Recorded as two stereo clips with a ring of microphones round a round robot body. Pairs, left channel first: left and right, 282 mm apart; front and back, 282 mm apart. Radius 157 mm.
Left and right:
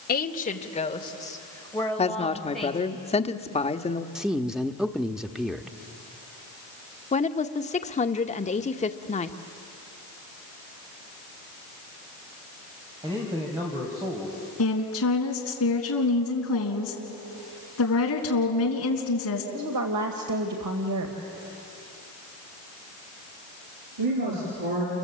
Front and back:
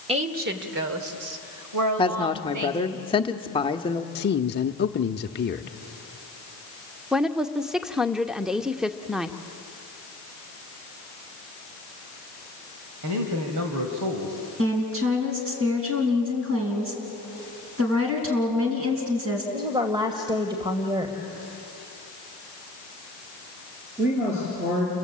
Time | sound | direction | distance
0.1 | a woman speaking | 120° left | 1.5 m
2.0 | a woman speaking | 50° left | 1.0 m
4.2 | a man speaking | 5° right | 0.8 m
7.1 | a woman speaking | 95° left | 0.8 m
13.0 | a man speaking | 165° right | 2.5 m
14.6 | a woman speaking | 130° left | 3.5 m
19.5 | a woman speaking | 110° right | 2 m
24.0 | a man speaking | 100° right | 8 m